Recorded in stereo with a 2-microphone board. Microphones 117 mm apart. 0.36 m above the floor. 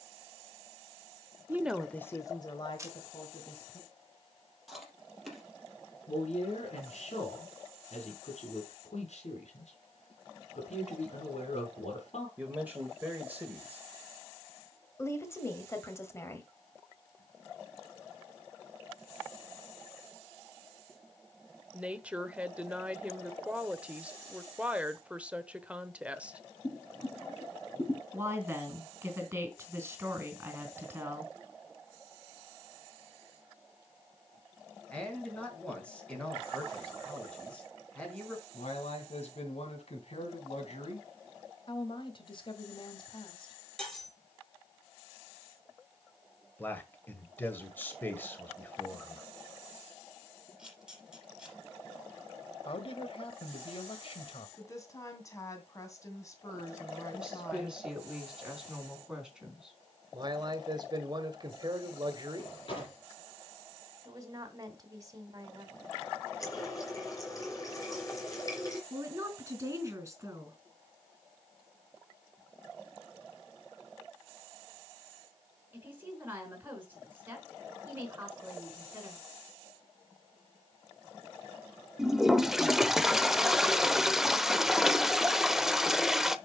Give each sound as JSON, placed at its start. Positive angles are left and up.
{"t": 1.5, "sound": "a woman speaking", "side_deg": -20, "distance_m": 0.9}
{"t": 2.8, "sound": "a camera shutter", "side_deg": -25, "distance_m": 1.5}
{"t": 4.7, "sound": "chewing", "side_deg": 0, "distance_m": 3.5}
{"t": 6.1, "sound": "a man speaking", "side_deg": 70, "distance_m": 3.0}
{"t": 12.4, "sound": "a man speaking", "side_deg": -15, "distance_m": 1.4}
{"t": 15.0, "sound": "a woman speaking", "side_deg": 20, "distance_m": 1.8}
{"t": 21.7, "sound": "a woman speaking", "side_deg": -10, "distance_m": 0.9}
{"t": 26.6, "sound": "boiling", "side_deg": 45, "distance_m": 3.0}
{"t": 28.1, "sound": "a woman speaking", "side_deg": -15, "distance_m": 3.0}
{"t": 34.9, "sound": "a man speaking", "side_deg": 10, "distance_m": 4.5}
{"t": 38.5, "sound": "a man speaking", "side_deg": 65, "distance_m": 3.0}
{"t": 41.7, "sound": "a woman speaking", "side_deg": 45, "distance_m": 2.0}
{"t": 43.8, "sound": "cutlery clinking", "side_deg": 5, "distance_m": 5.5}
{"t": 46.6, "sound": "a man speaking", "side_deg": 15, "distance_m": 1.9}
{"t": 50.6, "sound": "a camera shutter", "side_deg": -5, "distance_m": 5.0}
{"t": 52.6, "sound": "a man speaking", "side_deg": 50, "distance_m": 1.6}
{"t": 54.6, "sound": "a woman speaking", "side_deg": 30, "distance_m": 2.5}
{"t": 57.1, "sound": "a woman speaking", "side_deg": -5, "distance_m": 4.0}
{"t": 60.1, "sound": "a man speaking", "side_deg": -40, "distance_m": 1.7}
{"t": 62.4, "sound": "a drawer", "side_deg": 45, "distance_m": 4.0}
{"t": 64.0, "sound": "a woman speaking", "side_deg": -30, "distance_m": 2.5}
{"t": 66.4, "sound": "a running tap", "side_deg": 30, "distance_m": 3.0}
{"t": 68.9, "sound": "a woman speaking", "side_deg": -25, "distance_m": 4.5}
{"t": 75.7, "sound": "a woman speaking", "side_deg": -20, "distance_m": 4.0}
{"t": 82.0, "sound": "a toilet flushing", "side_deg": -5, "distance_m": 0.7}